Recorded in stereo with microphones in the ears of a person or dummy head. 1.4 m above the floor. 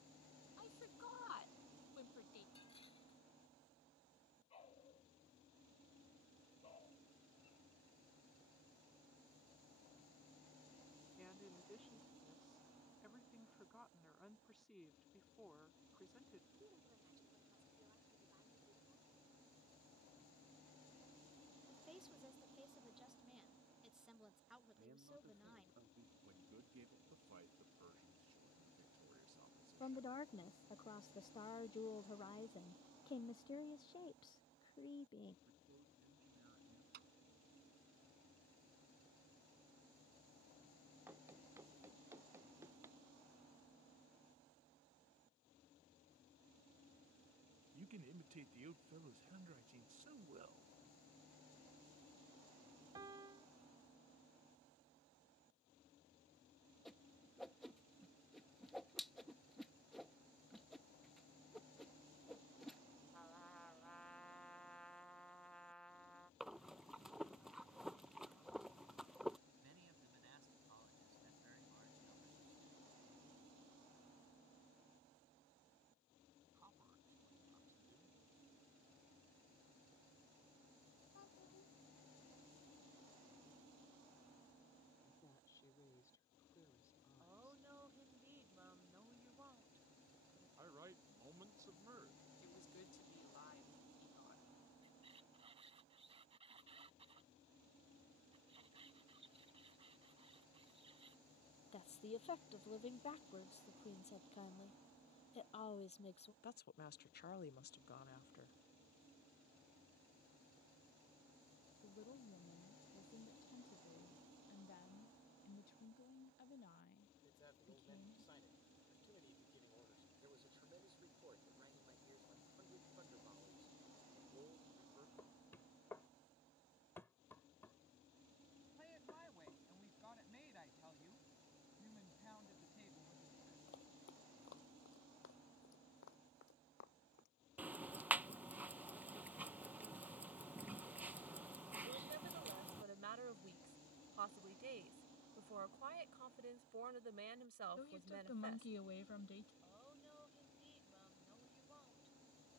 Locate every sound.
0.6 s a woman speaking: 85° left
2.5 s dishes clattering: 25° left (ahead or behind)
4.5 s a dog barking: 40° left (ahead or behind)
11.2 s a woman speaking: 5° right (ahead or behind)
16.5 s a woman speaking: 15° right (ahead or behind)
21.7 s a woman speaking: centre (ahead or behind)
24.8 s a man speaking: 55° right (ahead or behind)
26.2 s a man speaking: 70° right (ahead or behind)
29.8 s a woman speaking: 30° left (ahead or behind)
35.5 s a man speaking: 65° right (ahead or behind)
36.9 s a clap: 50° right (ahead or behind)
41.1 s running footsteps: 10° right (ahead or behind)
47.7 s a man speaking: 45° right (ahead or behind)
53.0 s a piano: 15° right (ahead or behind)
56.9 s a whoosh: 10° left (ahead or behind)
63.1 s a trumpet: 10° left (ahead or behind)
66.4 s breathing: centre (ahead or behind)
69.6 s a man speaking: 80° right
76.5 s a man speaking: 10° right (ahead or behind)
81.1 s a child speaking: 65° left (ahead or behind)
85.0 s a woman speaking: 25° left (ahead or behind)
87.2 s a woman speaking: 15° right (ahead or behind)
90.6 s a man speaking: 10° right (ahead or behind)
92.4 s a woman speaking: 65° left (ahead or behind)
94.8 s a squeak: 35° right (ahead or behind)
101.7 s a woman speaking: 25° left (ahead or behind)
106.4 s a woman speaking: 45° left (ahead or behind)
111.8 s a woman speaking: 55° left (ahead or behind)
117.2 s a man speaking: 30° left (ahead or behind)
120.2 s a man speaking: 30° right (ahead or behind)
125.2 s knocking: 5° left (ahead or behind)
128.8 s a woman speaking: 10° left (ahead or behind)
133.7 s running footsteps: 50° left (ahead or behind)
137.6 s ticking: 5° right (ahead or behind)
141.8 s a woman speaking: 55° right (ahead or behind)
147.8 s a woman speaking: 75° left (ahead or behind)
149.6 s a woman speaking: 5° left (ahead or behind)